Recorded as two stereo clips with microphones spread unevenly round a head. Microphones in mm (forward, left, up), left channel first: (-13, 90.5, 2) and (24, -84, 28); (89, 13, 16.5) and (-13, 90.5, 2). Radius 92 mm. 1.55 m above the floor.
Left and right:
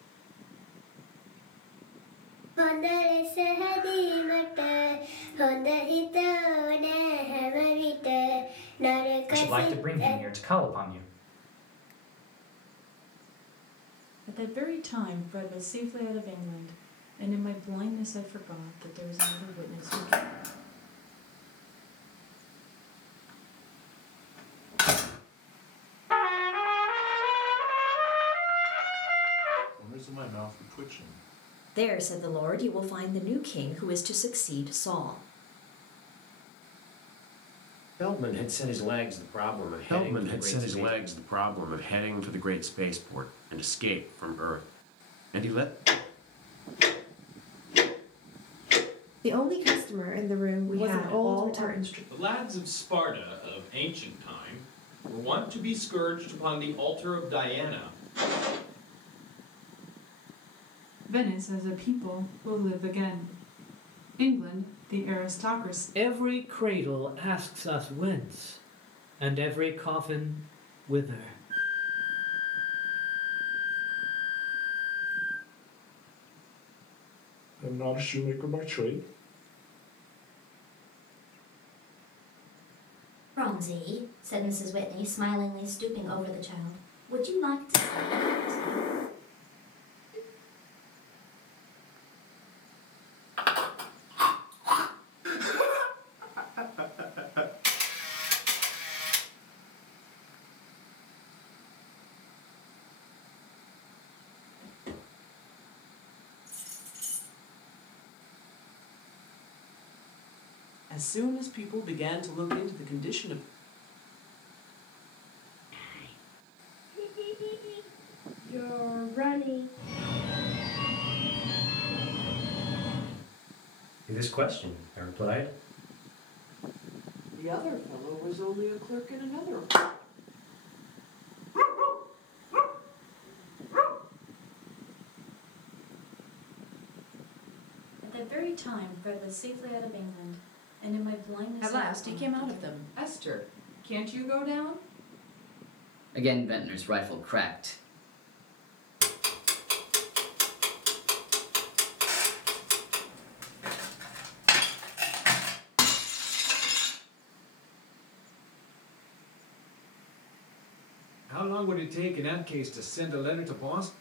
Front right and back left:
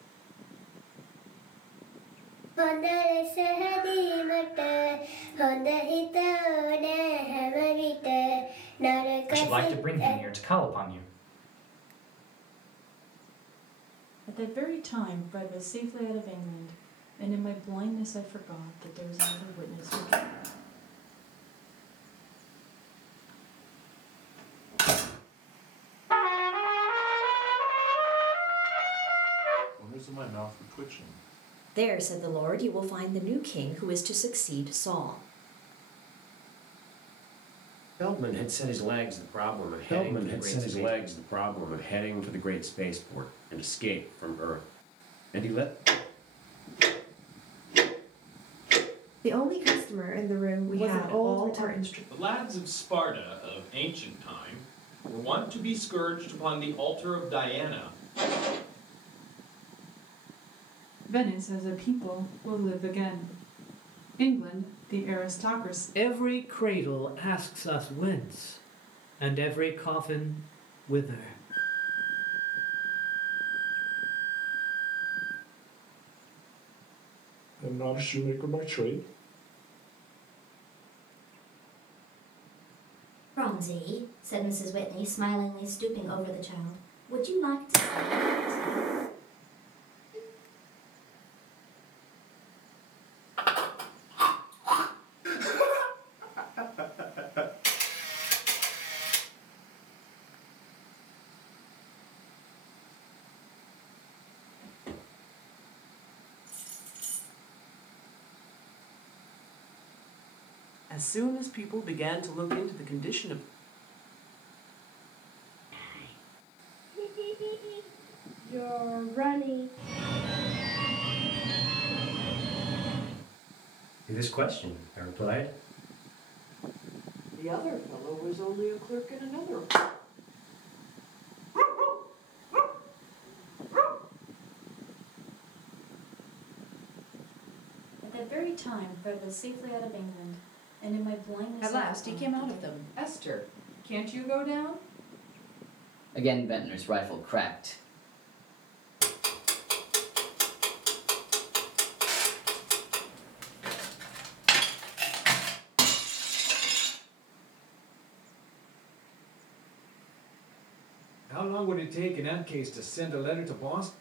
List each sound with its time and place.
2.6 s singing: 65° right, 2.0 m
9.3 s a man speaking: 10° right, 1.2 m
14.3 s a woman speaking: 120° right, 1.0 m
19.2 s a door slam: 155° right, 1.3 m
26.1 s a trumpet: straight ahead, 1.0 m
29.7 s a man speaking: 65° right, 2.5 m
31.8 s a woman speaking: 135° left, 0.9 m
38.0 s a man speaking: 155° left, 1.0 m
39.9 s a man speaking: 85° right, 0.5 m
45.9 s ticking: 160° left, 0.9 m
49.2 s a woman speaking: 135° right, 0.6 m
50.7 s a woman speaking: 20° right, 1.1 m
52.1 s a man speaking: 115° right, 1.9 m
58.1 s a gunshot: 95° right, 1.0 m
61.1 s a woman speaking: 80° right, 1.5 m
66.0 s a man speaking: 25° right, 0.7 m
71.5 s a flute: 80° right, 0.7 m
77.6 s a man speaking: 15° left, 1.2 m
83.4 s a woman speaking: 65° right, 2.5 m
87.7 s a gunshot: 45° left, 0.7 m
90.1 s a cowbell: 110° right, 2.5 m
93.4 s chewing: 115° right, 1.7 m
95.2 s laughter: 60° right, 1.2 m
97.6 s a camera shutter: 55° right, 2 m
104.6 s a drawer: 115° right, 2 m
106.5 s keys jangling: 105° right, 2.5 m
110.9 s a woman speaking: 40° left, 0.9 m
112.5 s a thud: 145° right, 1.0 m
115.7 s a child speaking: 70° left, 0.7 m
119.8 s a phone ringing: 40° left, 0.7 m
124.1 s a man speaking: 30° right, 1.4 m
127.4 s a woman speaking: 115° right, 1.8 m
129.7 s a clap: 125° right, 0.6 m
131.6 s a dog barking: 135° left, 1.2 m
138.0 s a woman speaking: 70° right, 2.5 m
141.6 s a woman speaking: 45° right, 0.6 m
143.0 s a woman speaking: 90° right, 2 m
146.2 s a man speaking: 110° right, 0.8 m
149.0 s ticking: 105° right, 2.5 m
152.1 s dishes clattering: 110° right, 0.6 m
155.8 s breaking glass: 170° left, 1.6 m
161.3 s a man speaking: 85° right, 1.6 m